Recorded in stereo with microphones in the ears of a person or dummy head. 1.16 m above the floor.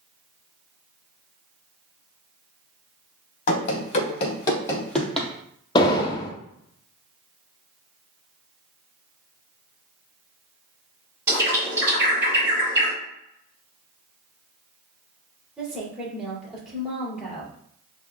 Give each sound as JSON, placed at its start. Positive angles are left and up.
{"t": 3.5, "sound": "running footsteps", "side_deg": 45, "distance_m": 1.6}
{"t": 5.8, "sound": "an explosion", "side_deg": 25, "distance_m": 0.9}
{"t": 11.3, "sound": "a bird", "side_deg": -15, "distance_m": 3.0}
{"t": 15.6, "sound": "a woman speaking", "side_deg": -5, "distance_m": 2.5}